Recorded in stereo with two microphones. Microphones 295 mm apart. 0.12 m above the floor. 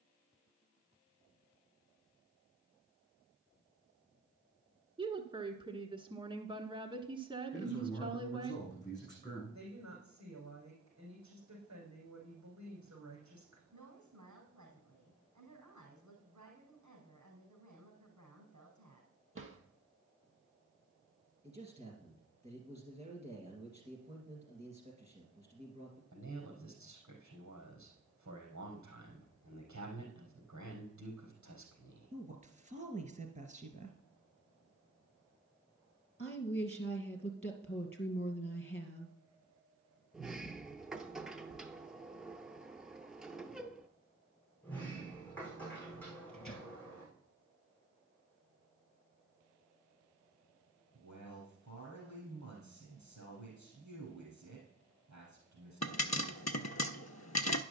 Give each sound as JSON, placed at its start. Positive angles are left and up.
{"t": 5.0, "sound": "a woman speaking", "side_deg": -15, "distance_m": 1.1}
{"t": 7.5, "sound": "a man speaking", "side_deg": 15, "distance_m": 8.0}
{"t": 9.5, "sound": "a woman speaking", "side_deg": -65, "distance_m": 5.0}
{"t": 13.7, "sound": "a woman speaking", "side_deg": -75, "distance_m": 4.5}
{"t": 19.4, "sound": "a drawer", "side_deg": -45, "distance_m": 1.5}
{"t": 21.4, "sound": "a man speaking", "side_deg": -20, "distance_m": 2.5}
{"t": 26.1, "sound": "a man speaking", "side_deg": -70, "distance_m": 4.0}
{"t": 32.1, "sound": "a woman speaking", "side_deg": -25, "distance_m": 1.4}
{"t": 36.2, "sound": "a woman speaking", "side_deg": 35, "distance_m": 2.0}
{"t": 40.1, "sound": "a sliding door", "side_deg": 0, "distance_m": 0.7}
{"t": 44.6, "sound": "a sliding door", "side_deg": 5, "distance_m": 5.0}
{"t": 46.1, "sound": "a microwave", "side_deg": 30, "distance_m": 2.5}
{"t": 50.9, "sound": "a man speaking", "side_deg": -70, "distance_m": 3.5}
{"t": 55.8, "sound": "a pop", "side_deg": 65, "distance_m": 0.6}